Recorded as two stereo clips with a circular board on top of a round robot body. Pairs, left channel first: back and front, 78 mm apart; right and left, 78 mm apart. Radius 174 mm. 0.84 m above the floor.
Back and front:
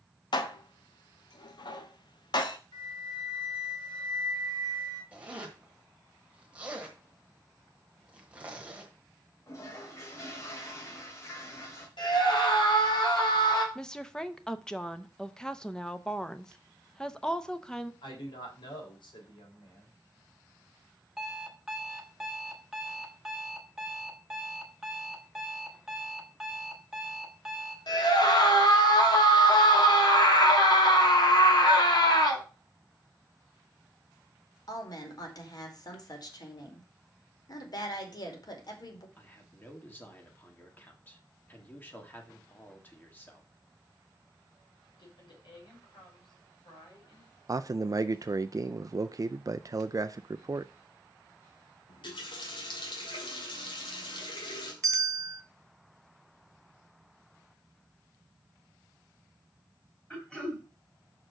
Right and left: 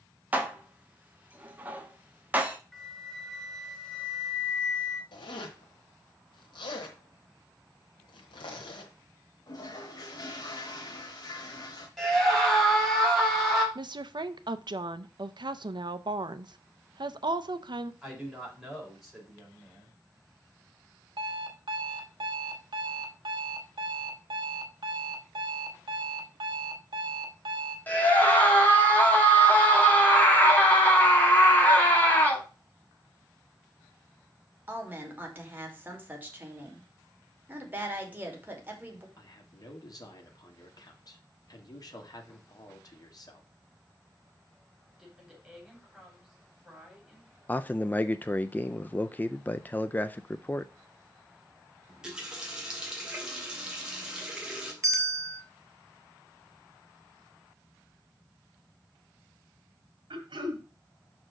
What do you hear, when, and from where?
0.3 s dishes clattering: 160° left, 1.2 m
2.7 s a flute: 175° right, 0.8 m
5.1 s a zipper: 75° right, 1.2 m
9.5 s a toilet flushing: 130° right, 1.0 m
12.0 s a scream: 175° right, 3.5 m
13.8 s a woman speaking: 100° left, 0.8 m
18.0 s a man speaking: straight behind, 4 m
21.2 s an alarm clock: 85° left, 1.2 m
27.9 s a scream: 155° right, 2.5 m
34.7 s a woman speaking: 155° left, 2.5 m
39.2 s a man speaking: 115° right, 2.5 m
45.0 s a woman speaking: 175° left, 4.5 m
47.5 s a man speaking: 25° right, 0.5 m
51.9 s a running tap: 170° left, 1.9 m
54.8 s a bell: 45° left, 1.1 m
60.1 s throat clearing: 100° left, 2 m